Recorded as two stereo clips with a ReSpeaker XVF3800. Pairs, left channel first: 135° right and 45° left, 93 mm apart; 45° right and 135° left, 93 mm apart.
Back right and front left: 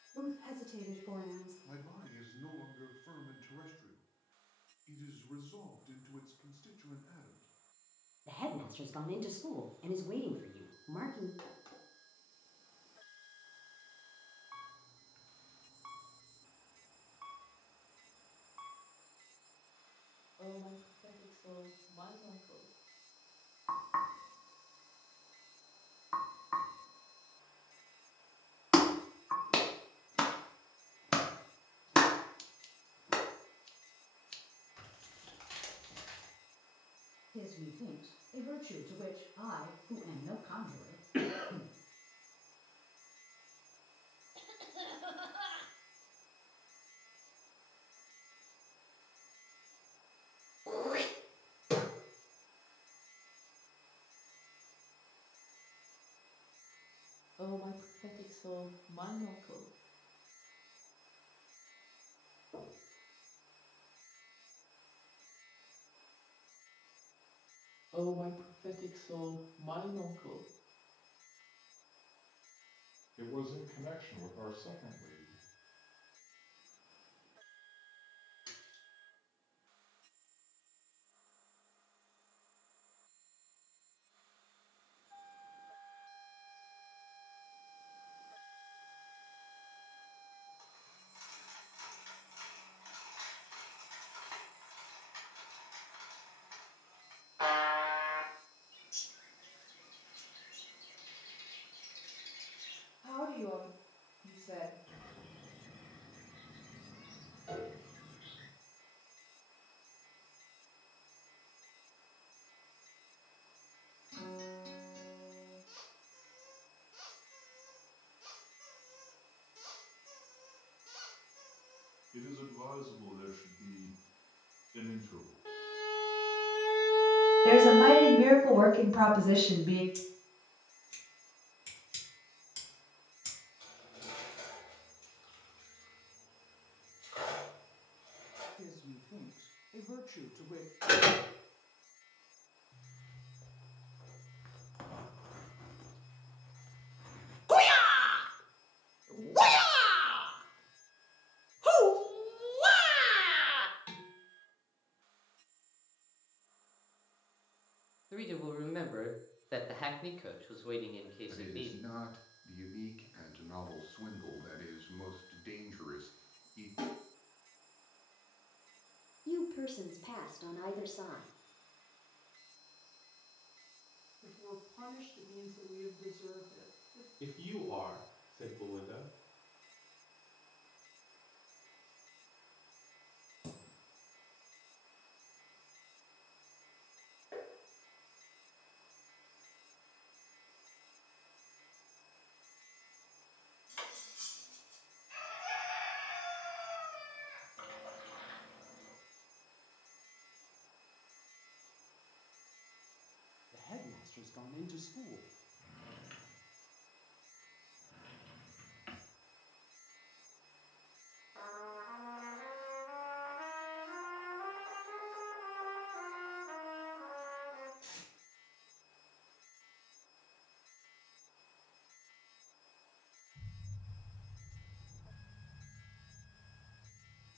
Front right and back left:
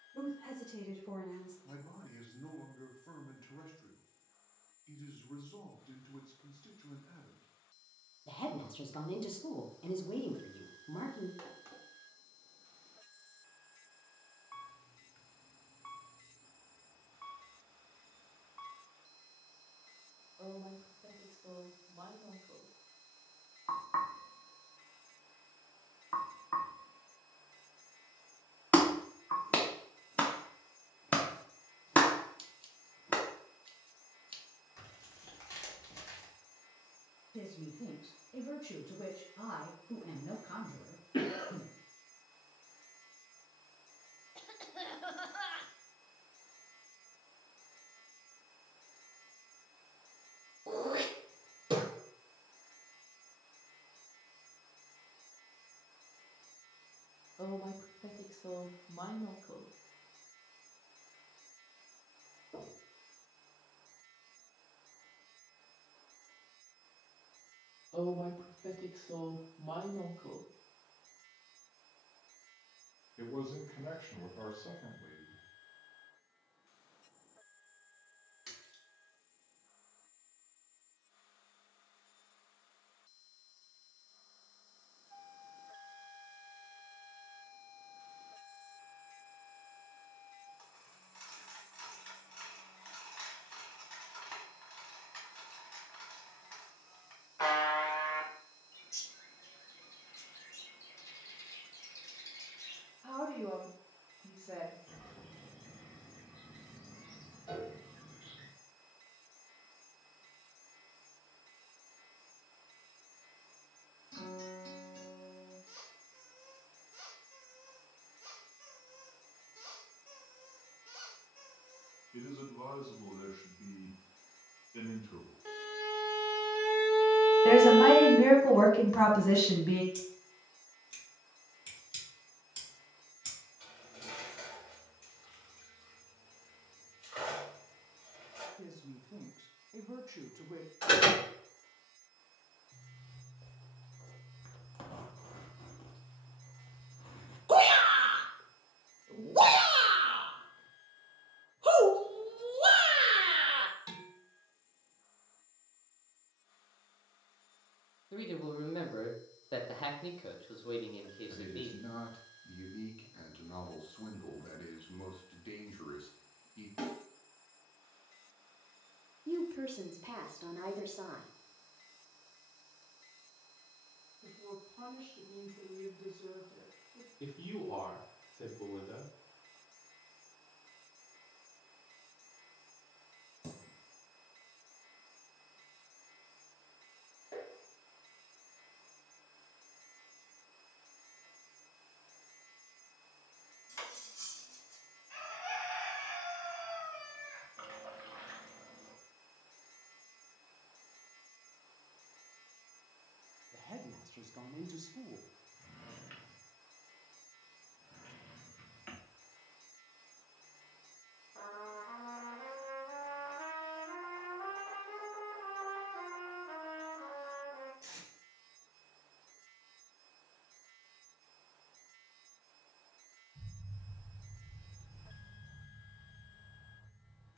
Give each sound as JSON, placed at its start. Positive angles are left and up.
{"t": 0.1, "sound": "a woman speaking", "azimuth_deg": 0, "distance_m": 2.0}
{"t": 1.6, "sound": "a man speaking", "azimuth_deg": -80, "distance_m": 1.1}
{"t": 8.3, "sound": "a woman speaking", "azimuth_deg": -25, "distance_m": 0.7}
{"t": 11.4, "sound": "a crack", "azimuth_deg": -165, "distance_m": 0.8}
{"t": 14.5, "sound": "a camera shutter", "azimuth_deg": -5, "distance_m": 0.5}
{"t": 20.4, "sound": "a woman speaking", "azimuth_deg": -170, "distance_m": 0.9}
{"t": 23.7, "sound": "knocking", "azimuth_deg": -55, "distance_m": 0.8}
{"t": 28.7, "sound": "a clap", "azimuth_deg": -70, "distance_m": 0.7}
{"t": 32.4, "sound": "scissors", "azimuth_deg": 140, "distance_m": 0.7}
{"t": 34.8, "sound": "tearing paper", "azimuth_deg": -50, "distance_m": 1.3}
{"t": 37.3, "sound": "a woman speaking", "azimuth_deg": 0, "distance_m": 2.0}
{"t": 41.1, "sound": "a cough", "azimuth_deg": -35, "distance_m": 0.6}
{"t": 44.4, "sound": "a cough", "azimuth_deg": 35, "distance_m": 0.6}
{"t": 50.7, "sound": "throat clearing", "azimuth_deg": 140, "distance_m": 0.8}
{"t": 57.4, "sound": "a woman speaking", "azimuth_deg": -95, "distance_m": 0.6}
{"t": 62.5, "sound": "knocking", "azimuth_deg": 0, "distance_m": 2.0}
{"t": 67.9, "sound": "a woman speaking", "azimuth_deg": -45, "distance_m": 1.6}
{"t": 73.2, "sound": "a man speaking", "azimuth_deg": -95, "distance_m": 1.0}
{"t": 78.5, "sound": "a splash", "azimuth_deg": -135, "distance_m": 1.5}
{"t": 85.1, "sound": "a flute", "azimuth_deg": -60, "distance_m": 1.5}
{"t": 90.6, "sound": "a dropped coin", "azimuth_deg": 10, "distance_m": 1.4}
{"t": 97.4, "sound": "a buzzer", "azimuth_deg": 5, "distance_m": 0.7}
{"t": 98.7, "sound": "a bird", "azimuth_deg": -90, "distance_m": 0.7}
{"t": 103.0, "sound": "a woman speaking", "azimuth_deg": -155, "distance_m": 0.8}
{"t": 104.9, "sound": "a bird", "azimuth_deg": -40, "distance_m": 1.8}
{"t": 107.5, "sound": "a piano", "azimuth_deg": -55, "distance_m": 2.0}
{"t": 114.1, "sound": "a guitar", "azimuth_deg": -10, "distance_m": 2.5}
{"t": 115.7, "sound": "a squeak", "azimuth_deg": 105, "distance_m": 0.9}
{"t": 122.1, "sound": "a man speaking", "azimuth_deg": 0, "distance_m": 1.7}
{"t": 125.5, "sound": "a violin", "azimuth_deg": -155, "distance_m": 1.2}
{"t": 127.5, "sound": "a woman speaking", "azimuth_deg": 5, "distance_m": 1.2}
{"t": 129.9, "sound": "scissors", "azimuth_deg": -15, "distance_m": 2.0}
{"t": 133.6, "sound": "cutlery clinking", "azimuth_deg": -140, "distance_m": 1.6}
{"t": 138.6, "sound": "a woman speaking", "azimuth_deg": 180, "distance_m": 0.6}
{"t": 140.8, "sound": "an alarm", "azimuth_deg": -25, "distance_m": 1.7}
{"t": 142.7, "sound": "a zipper", "azimuth_deg": -55, "distance_m": 0.7}
{"t": 147.5, "sound": "a shout", "azimuth_deg": 135, "distance_m": 0.6}
{"t": 153.9, "sound": "dishes clattering", "azimuth_deg": 160, "distance_m": 1.1}
{"t": 158.1, "sound": "a man speaking", "azimuth_deg": -55, "distance_m": 0.7}
{"t": 161.3, "sound": "a man speaking", "azimuth_deg": -55, "distance_m": 0.8}
{"t": 166.8, "sound": "a snare drum", "azimuth_deg": -125, "distance_m": 1.9}
{"t": 169.3, "sound": "a woman speaking", "azimuth_deg": -165, "distance_m": 0.7}
{"t": 174.2, "sound": "a woman speaking", "azimuth_deg": 130, "distance_m": 0.9}
{"t": 177.2, "sound": "a man speaking", "azimuth_deg": -70, "distance_m": 1.2}
{"t": 183.4, "sound": "a dropped coin", "azimuth_deg": 175, "distance_m": 1.8}
{"t": 187.3, "sound": "tapping", "azimuth_deg": -65, "distance_m": 1.3}
{"t": 193.7, "sound": "cutlery clinking", "azimuth_deg": -75, "distance_m": 0.9}
{"t": 195.1, "sound": "a bird", "azimuth_deg": -65, "distance_m": 1.5}
{"t": 197.6, "sound": "a splash", "azimuth_deg": -165, "distance_m": 1.0}
{"t": 203.5, "sound": "a woman speaking", "azimuth_deg": 180, "distance_m": 0.5}
{"t": 205.5, "sound": "a drawer", "azimuth_deg": -70, "distance_m": 0.8}
{"t": 211.3, "sound": "a trumpet", "azimuth_deg": -45, "distance_m": 0.9}
{"t": 217.8, "sound": "tape being pulled", "azimuth_deg": -170, "distance_m": 1.0}
{"t": 223.3, "sound": "an explosion", "azimuth_deg": -30, "distance_m": 1.6}